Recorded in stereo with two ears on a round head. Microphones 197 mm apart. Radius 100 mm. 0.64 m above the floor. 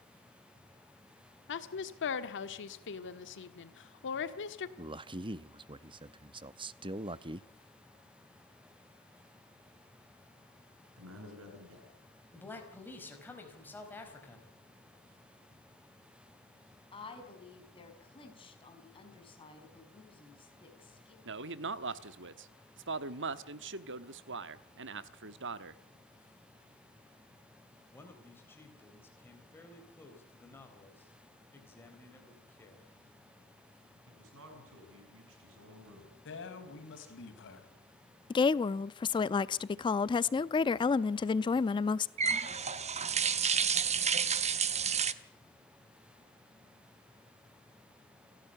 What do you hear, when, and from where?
1.5 s a woman speaking: 55° left (ahead or behind), 1.7 m
4.8 s a man speaking: 20° right (ahead or behind), 0.5 m
11.0 s a man speaking: 60° right (ahead or behind), 8.5 m
12.3 s a man speaking: 10° left (ahead or behind), 5 m
16.9 s a woman speaking: 25° left (ahead or behind), 5 m
21.2 s a man speaking: 55° right (ahead or behind), 1.0 m
27.9 s a man speaking: 10° left (ahead or behind), 3.5 m
34.1 s a man speaking: 70° right (ahead or behind), 8 m
36.2 s a man speaking: 55° left (ahead or behind), 4 m
38.3 s a woman speaking: 20° left (ahead or behind), 0.5 m
42.2 s a running tap: 30° right (ahead or behind), 0.8 m